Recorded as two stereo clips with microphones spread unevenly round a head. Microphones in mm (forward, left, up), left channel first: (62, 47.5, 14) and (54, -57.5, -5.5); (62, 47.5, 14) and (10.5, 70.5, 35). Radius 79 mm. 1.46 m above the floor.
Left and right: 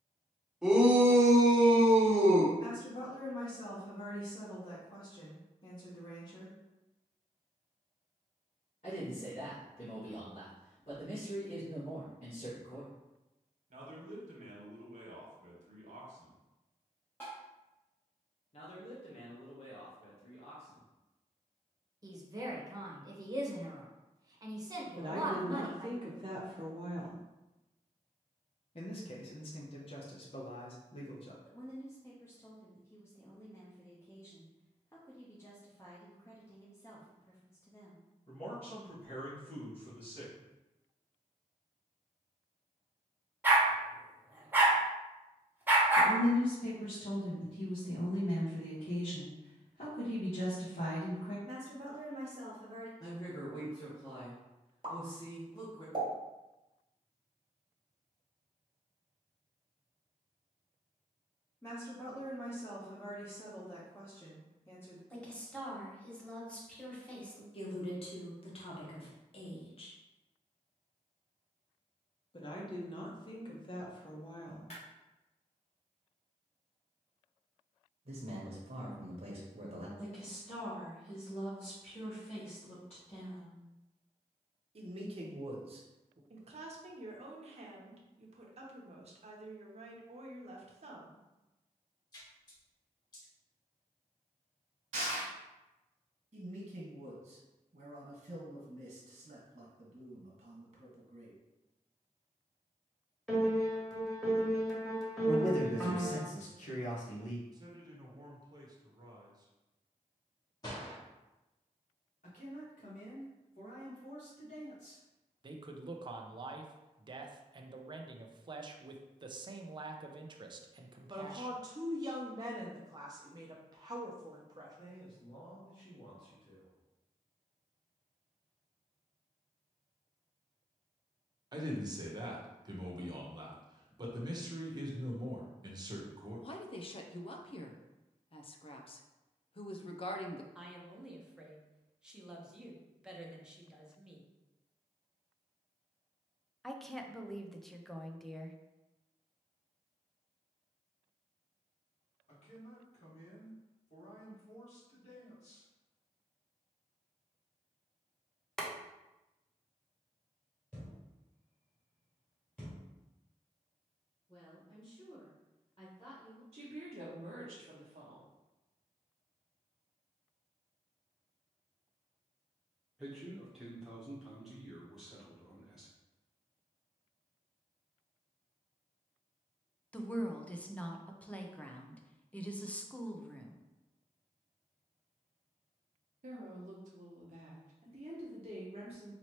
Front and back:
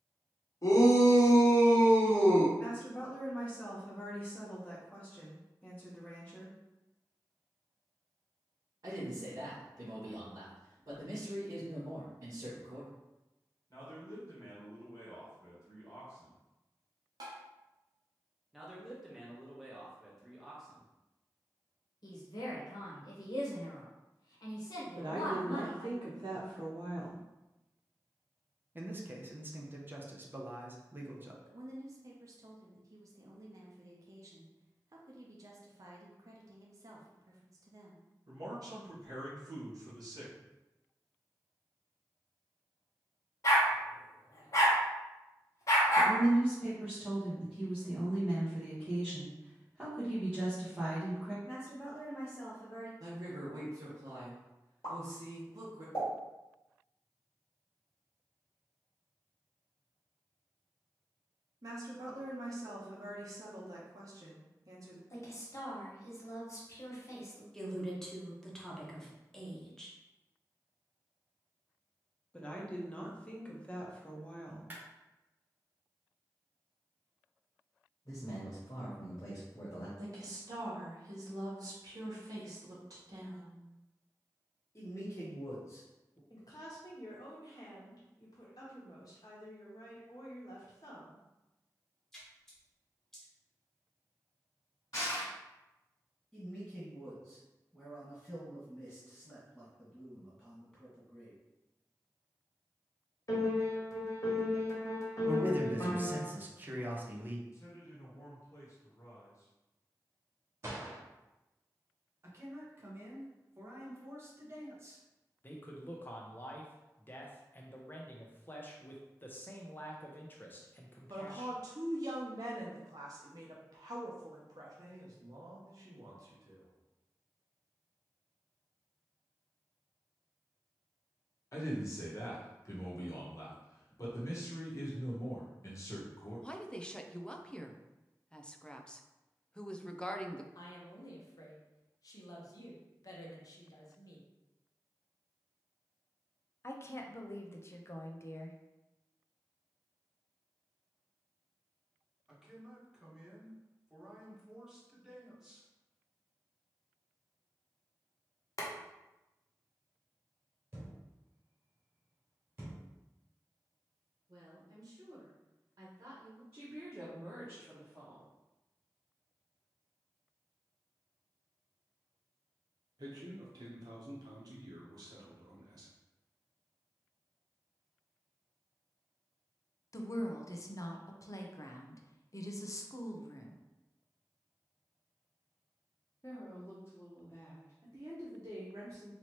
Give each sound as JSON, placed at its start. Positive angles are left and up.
{"t": 0.6, "sound": "a shout", "azimuth_deg": -10, "distance_m": 1.3}
{"t": 2.6, "sound": "a woman speaking", "azimuth_deg": 45, "distance_m": 1.2}
{"t": 8.8, "sound": "a man speaking", "azimuth_deg": 140, "distance_m": 2.0}
{"t": 13.7, "sound": "a man speaking", "azimuth_deg": -90, "distance_m": 1.4}
{"t": 17.2, "sound": "tapping", "azimuth_deg": 165, "distance_m": 0.7}
{"t": 18.5, "sound": "a man speaking", "azimuth_deg": 60, "distance_m": 1.1}
{"t": 22.0, "sound": "a woman speaking", "azimuth_deg": -40, "distance_m": 1.2}
{"t": 24.9, "sound": "a woman speaking", "azimuth_deg": -155, "distance_m": 0.8}
{"t": 28.8, "sound": "a man speaking", "azimuth_deg": 120, "distance_m": 0.7}
{"t": 31.4, "sound": "a woman speaking", "azimuth_deg": 155, "distance_m": 0.8}
{"t": 38.3, "sound": "a man speaking", "azimuth_deg": 140, "distance_m": 1.9}
{"t": 43.4, "sound": "a dog barking", "azimuth_deg": -25, "distance_m": 0.9}
{"t": 46.0, "sound": "a woman speaking", "azimuth_deg": 90, "distance_m": 1.4}
{"t": 51.5, "sound": "a woman speaking", "azimuth_deg": -80, "distance_m": 1.1}
{"t": 53.0, "sound": "a man speaking", "azimuth_deg": 150, "distance_m": 1.0}
{"t": 54.8, "sound": "a pop", "azimuth_deg": -70, "distance_m": 1.5}
{"t": 61.6, "sound": "a woman speaking", "azimuth_deg": 160, "distance_m": 1.0}
{"t": 65.1, "sound": "a woman speaking", "azimuth_deg": 5, "distance_m": 1.7}
{"t": 67.5, "sound": "a woman speaking", "azimuth_deg": 55, "distance_m": 1.3}
{"t": 72.3, "sound": "a woman speaking", "azimuth_deg": 40, "distance_m": 1.2}
{"t": 74.7, "sound": "a clap", "azimuth_deg": 110, "distance_m": 1.2}
{"t": 78.0, "sound": "a man speaking", "azimuth_deg": -75, "distance_m": 1.2}
{"t": 80.0, "sound": "a woman speaking", "azimuth_deg": 145, "distance_m": 1.9}
{"t": 84.8, "sound": "a man speaking", "azimuth_deg": -70, "distance_m": 1.0}
{"t": 86.3, "sound": "a woman speaking", "azimuth_deg": -75, "distance_m": 1.0}
{"t": 92.1, "sound": "a splash", "azimuth_deg": 80, "distance_m": 1.4}
{"t": 94.9, "sound": "crushing", "azimuth_deg": -100, "distance_m": 1.7}
{"t": 96.3, "sound": "a man speaking", "azimuth_deg": -105, "distance_m": 1.5}
{"t": 103.3, "sound": "a piano", "azimuth_deg": 10, "distance_m": 1.6}
{"t": 105.2, "sound": "a man speaking", "azimuth_deg": 90, "distance_m": 1.1}
{"t": 107.5, "sound": "a man speaking", "azimuth_deg": -45, "distance_m": 1.1}
{"t": 110.6, "sound": "a gunshot", "azimuth_deg": 140, "distance_m": 1.4}
{"t": 112.2, "sound": "a man speaking", "azimuth_deg": 115, "distance_m": 1.5}
{"t": 115.4, "sound": "a man speaking", "azimuth_deg": -65, "distance_m": 0.5}
{"t": 121.1, "sound": "a woman speaking", "azimuth_deg": -155, "distance_m": 0.6}
{"t": 124.8, "sound": "a man speaking", "azimuth_deg": 145, "distance_m": 1.0}
{"t": 131.5, "sound": "a man speaking", "azimuth_deg": -50, "distance_m": 1.1}
{"t": 136.4, "sound": "a woman speaking", "azimuth_deg": 50, "distance_m": 0.6}
{"t": 140.6, "sound": "a woman speaking", "azimuth_deg": -10, "distance_m": 1.0}
{"t": 146.6, "sound": "a woman speaking", "azimuth_deg": -5, "distance_m": 0.6}
{"t": 152.3, "sound": "a man speaking", "azimuth_deg": 75, "distance_m": 1.7}
{"t": 158.6, "sound": "boiling", "azimuth_deg": 5, "distance_m": 0.9}
{"t": 160.7, "sound": "a thud", "azimuth_deg": 155, "distance_m": 1.6}
{"t": 164.3, "sound": "a woman speaking", "azimuth_deg": 150, "distance_m": 1.5}
{"t": 166.5, "sound": "a woman speaking", "azimuth_deg": -120, "distance_m": 0.8}
{"t": 173.0, "sound": "a man speaking", "azimuth_deg": 175, "distance_m": 0.9}
{"t": 179.9, "sound": "a woman speaking", "azimuth_deg": 10, "distance_m": 0.7}
{"t": 186.2, "sound": "a woman speaking", "azimuth_deg": -95, "distance_m": 1.0}
{"t": 187.8, "sound": "a woman speaking", "azimuth_deg": -150, "distance_m": 0.8}